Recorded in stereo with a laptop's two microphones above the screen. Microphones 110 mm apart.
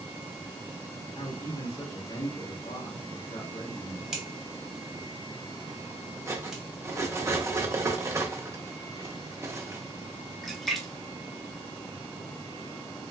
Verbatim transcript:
Now, even such a vengeful divine was got ready in me.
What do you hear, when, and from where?
1.1 s a man speaking: 75° left (ahead or behind), 1.8 m
4.1 s a finger snap: 5° right (ahead or behind), 1.0 m
6.3 s cutlery clinking: 25° right (ahead or behind), 0.5 m
10.4 s a splash: centre (ahead or behind), 0.6 m